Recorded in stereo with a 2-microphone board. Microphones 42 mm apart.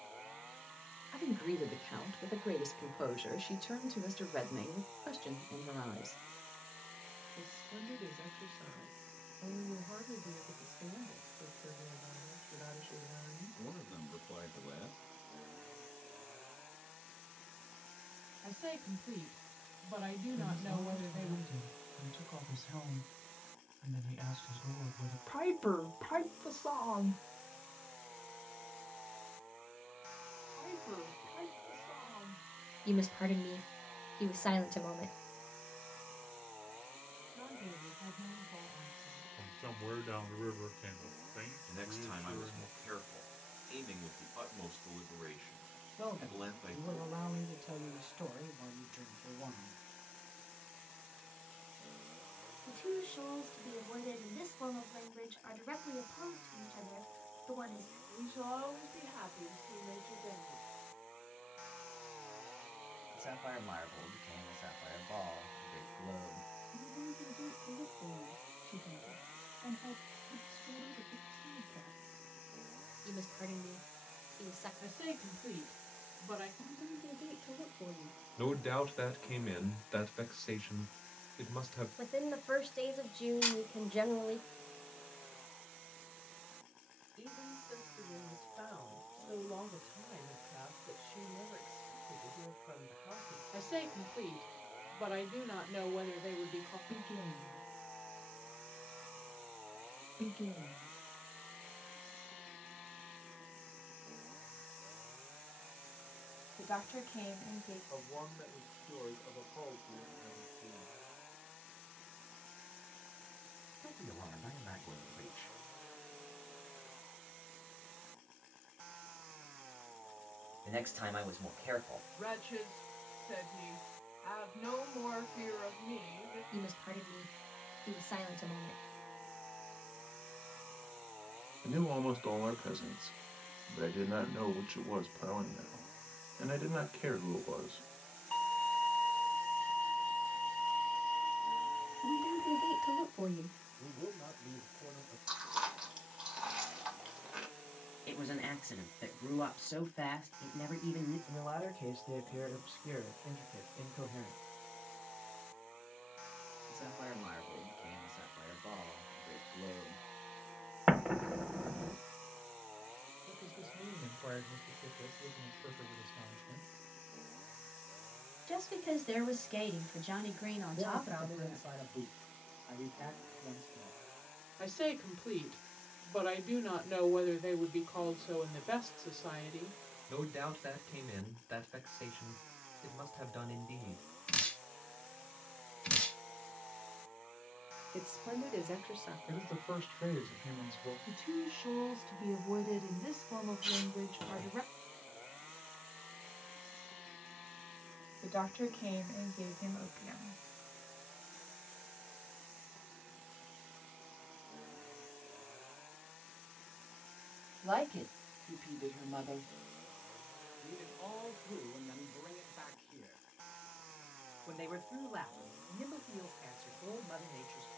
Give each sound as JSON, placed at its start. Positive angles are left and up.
{"t": 1.1, "sound": "a woman speaking", "side_deg": 5, "distance_m": 1.0}
{"t": 7.4, "sound": "a woman speaking", "side_deg": -25, "distance_m": 1.2}
{"t": 13.6, "sound": "a man speaking", "side_deg": 40, "distance_m": 1.8}
{"t": 18.4, "sound": "a woman speaking", "side_deg": -35, "distance_m": 1.8}
{"t": 20.4, "sound": "a woman speaking", "side_deg": -5, "distance_m": 1.5}
{"t": 25.3, "sound": "a woman speaking", "side_deg": 20, "distance_m": 1.0}
{"t": 30.5, "sound": "a woman speaking", "side_deg": 15, "distance_m": 1.1}
{"t": 32.9, "sound": "a woman speaking", "side_deg": 25, "distance_m": 0.9}
{"t": 37.3, "sound": "a woman speaking", "side_deg": -55, "distance_m": 1.7}
{"t": 39.4, "sound": "a man speaking", "side_deg": 20, "distance_m": 0.9}
{"t": 41.7, "sound": "a man speaking", "side_deg": -5, "distance_m": 1.7}
{"t": 46.0, "sound": "a man speaking", "side_deg": -10, "distance_m": 1.3}
{"t": 52.7, "sound": "a woman speaking", "side_deg": 25, "distance_m": 2.0}
{"t": 58.1, "sound": "a woman speaking", "side_deg": -55, "distance_m": 1.3}
{"t": 63.1, "sound": "a man speaking", "side_deg": -30, "distance_m": 1.6}
{"t": 66.7, "sound": "a woman speaking", "side_deg": 45, "distance_m": 1.8}
{"t": 73.0, "sound": "a woman speaking", "side_deg": -10, "distance_m": 1.1}
{"t": 74.8, "sound": "a woman speaking", "side_deg": -35, "distance_m": 1.8}
{"t": 76.6, "sound": "a woman speaking", "side_deg": -5, "distance_m": 0.8}
{"t": 78.4, "sound": "a man speaking", "side_deg": 10, "distance_m": 1.0}
{"t": 82.0, "sound": "a woman speaking", "side_deg": 10, "distance_m": 0.9}
{"t": 83.4, "sound": "a camera shutter", "side_deg": 35, "distance_m": 1.4}
{"t": 87.2, "sound": "a woman speaking", "side_deg": -5, "distance_m": 1.3}
{"t": 93.5, "sound": "a woman speaking", "side_deg": 0, "distance_m": 1.2}
{"t": 96.9, "sound": "a woman speaking", "side_deg": 15, "distance_m": 1.4}
{"t": 100.2, "sound": "a woman speaking", "side_deg": 20, "distance_m": 1.0}
{"t": 106.6, "sound": "a woman speaking", "side_deg": 60, "distance_m": 2.0}
{"t": 107.9, "sound": "a man speaking", "side_deg": 40, "distance_m": 2.0}
{"t": 113.8, "sound": "a man speaking", "side_deg": 50, "distance_m": 2.5}
{"t": 120.7, "sound": "a man speaking", "side_deg": -60, "distance_m": 1.5}
{"t": 122.2, "sound": "a woman speaking", "side_deg": 30, "distance_m": 1.8}
{"t": 126.5, "sound": "a woman speaking", "side_deg": 30, "distance_m": 1.5}
{"t": 131.6, "sound": "a man speaking", "side_deg": -25, "distance_m": 0.9}
{"t": 138.3, "sound": "a violin", "side_deg": 30, "distance_m": 2.5}
{"t": 142.0, "sound": "a woman speaking", "side_deg": -15, "distance_m": 1.5}
{"t": 143.8, "sound": "a man speaking", "side_deg": 35, "distance_m": 1.4}
{"t": 145.3, "sound": "chewing", "side_deg": -20, "distance_m": 1.4}
{"t": 148.1, "sound": "a man speaking", "side_deg": 45, "distance_m": 2.0}
{"t": 151.3, "sound": "a man speaking", "side_deg": 15, "distance_m": 1.7}
{"t": 156.7, "sound": "a man speaking", "side_deg": -15, "distance_m": 1.5}
{"t": 160.9, "sound": "an explosion", "side_deg": -15, "distance_m": 0.9}
{"t": 163.3, "sound": "a man speaking", "side_deg": -15, "distance_m": 1.1}
{"t": 168.5, "sound": "a woman speaking", "side_deg": 15, "distance_m": 1.3}
{"t": 170.7, "sound": "a man speaking", "side_deg": -20, "distance_m": 1.0}
{"t": 174.6, "sound": "a woman speaking", "side_deg": 10, "distance_m": 1.3}
{"t": 180.1, "sound": "a man speaking", "side_deg": -35, "distance_m": 1.8}
{"t": 184.3, "sound": "dripping", "side_deg": 30, "distance_m": 0.8}
{"t": 187.9, "sound": "a woman speaking", "side_deg": -25, "distance_m": 0.9}
{"t": 189.2, "sound": "a man speaking", "side_deg": 25, "distance_m": 1.7}
{"t": 191.1, "sound": "a woman speaking", "side_deg": -25, "distance_m": 1.5}
{"t": 193.6, "sound": "a squeak", "side_deg": -10, "distance_m": 0.8}
{"t": 198.2, "sound": "a woman speaking", "side_deg": 45, "distance_m": 2.0}
{"t": 207.6, "sound": "a woman speaking", "side_deg": -20, "distance_m": 1.4}
{"t": 210.6, "sound": "a man speaking", "side_deg": 10, "distance_m": 0.9}
{"t": 214.5, "sound": "a man speaking", "side_deg": -5, "distance_m": 0.9}